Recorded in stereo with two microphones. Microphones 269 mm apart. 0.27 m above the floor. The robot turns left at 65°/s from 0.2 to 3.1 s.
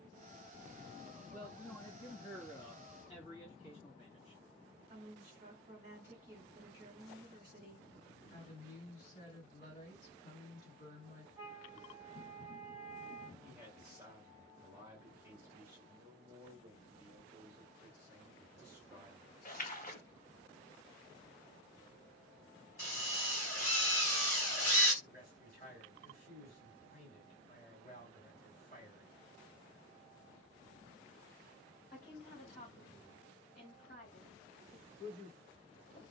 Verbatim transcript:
Well, you know, I've given her uh, every educational advantage. A moonstruck romantic youth at a German university. Have a new set of Luddites coming to burn my feet. He had decided the lively case to be no more than the echoes of quicksand described this. The rest retired, confused and acquainted by a well-directed firing. I came to have a talk with you, in private. Would you?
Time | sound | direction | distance
1.3 | a man speaking | 175° left | 1.4 m
4.9 | a woman speaking | 35° right (ahead or behind) | 1.2 m
8.3 | a woman speaking | 40° left (ahead or behind) | 2.5 m
11.3 | a flute | 15° right (ahead or behind) | 1.1 m
13.4 | a man speaking | 10° right (ahead or behind) | 1.5 m
19.4 | a splash | 30° left (ahead or behind) | 0.6 m
22.8 | a drill | 35° left (ahead or behind) | 1.9 m
25.0 | a man speaking | 35° left (ahead or behind) | 2 m
31.9 | a woman speaking | 45° left (ahead or behind) | 1.8 m
35.0 | a man speaking | 25° left (ahead or behind) | 1.2 m